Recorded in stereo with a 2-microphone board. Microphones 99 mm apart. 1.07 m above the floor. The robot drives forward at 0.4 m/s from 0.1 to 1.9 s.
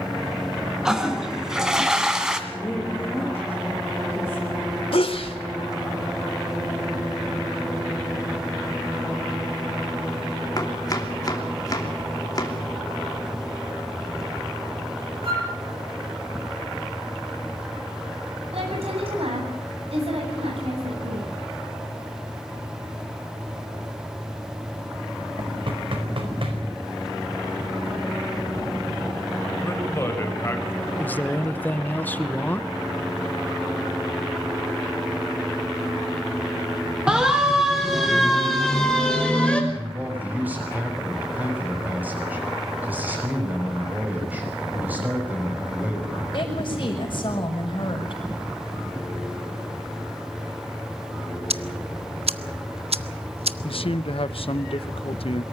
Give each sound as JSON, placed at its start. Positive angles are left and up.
{"t": 0.8, "sound": "a toilet flushing", "side_deg": -5, "distance_m": 2.0}
{"t": 2.5, "sound": "a woman speaking", "side_deg": 25, "distance_m": 2.5}
{"t": 4.9, "sound": "a sneeze", "side_deg": 70, "distance_m": 2.5}
{"t": 10.6, "sound": "chopping", "side_deg": 40, "distance_m": 3.0}
{"t": 15.2, "sound": "a flute", "side_deg": -65, "distance_m": 9.0}
{"t": 18.5, "sound": "a woman speaking", "side_deg": -75, "distance_m": 8.5}
{"t": 25.4, "sound": "knocking", "side_deg": -65, "distance_m": 4.5}
{"t": 29.6, "sound": "a man speaking", "side_deg": 25, "distance_m": 5.0}
{"t": 31.0, "sound": "a man speaking", "side_deg": 20, "distance_m": 1.1}
{"t": 37.1, "sound": "a siren", "side_deg": -10, "distance_m": 4.0}
{"t": 39.7, "sound": "a man speaking", "side_deg": -15, "distance_m": 6.0}
{"t": 46.3, "sound": "a woman speaking", "side_deg": 55, "distance_m": 6.0}
{"t": 51.5, "sound": "ticking", "side_deg": -85, "distance_m": 0.7}
{"t": 53.6, "sound": "a man speaking", "side_deg": 65, "distance_m": 0.8}